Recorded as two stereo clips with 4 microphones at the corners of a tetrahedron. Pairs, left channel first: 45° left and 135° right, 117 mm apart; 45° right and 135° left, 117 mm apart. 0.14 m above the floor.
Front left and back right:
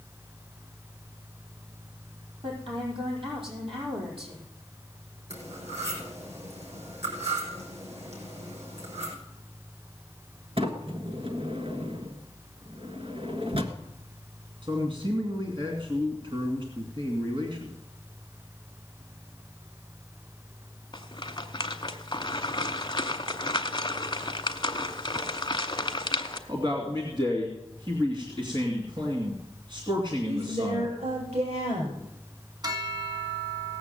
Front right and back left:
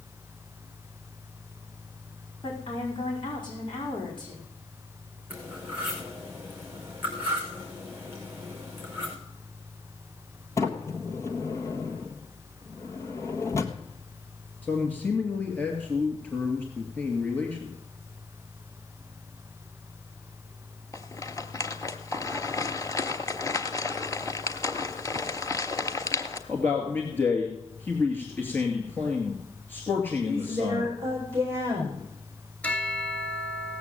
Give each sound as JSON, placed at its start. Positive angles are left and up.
{"t": 2.4, "sound": "a woman speaking", "azimuth_deg": -95, "distance_m": 5.5}
{"t": 5.3, "sound": "cutlery clinking", "azimuth_deg": -155, "distance_m": 5.5}
{"t": 10.6, "sound": "a sliding door", "azimuth_deg": -110, "distance_m": 1.5}
{"t": 14.6, "sound": "a man speaking", "azimuth_deg": -115, "distance_m": 2.0}
{"t": 20.9, "sound": "a rattle", "azimuth_deg": 5, "distance_m": 1.0}
{"t": 26.5, "sound": "a man speaking", "azimuth_deg": -110, "distance_m": 2.5}
{"t": 30.2, "sound": "a woman speaking", "azimuth_deg": -155, "distance_m": 5.0}
{"t": 32.6, "sound": "a bell", "azimuth_deg": -115, "distance_m": 1.7}